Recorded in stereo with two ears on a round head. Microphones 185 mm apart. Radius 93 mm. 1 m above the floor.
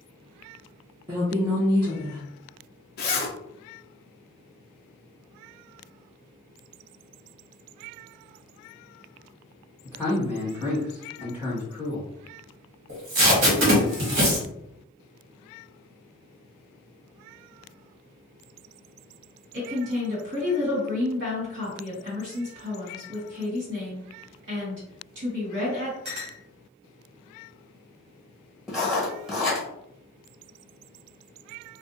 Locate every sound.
1.1 s a woman speaking: 20° right (ahead or behind), 0.6 m
3.0 s a zipper: 50° left (ahead or behind), 0.7 m
9.8 s a man speaking: 10° right (ahead or behind), 1.4 m
12.9 s tape being pulled: 65° right (ahead or behind), 1.6 m
19.5 s a woman speaking: 60° right (ahead or behind), 1.8 m
26.1 s a clink: 30° right (ahead or behind), 1.0 m
28.7 s writing: centre (ahead or behind), 0.9 m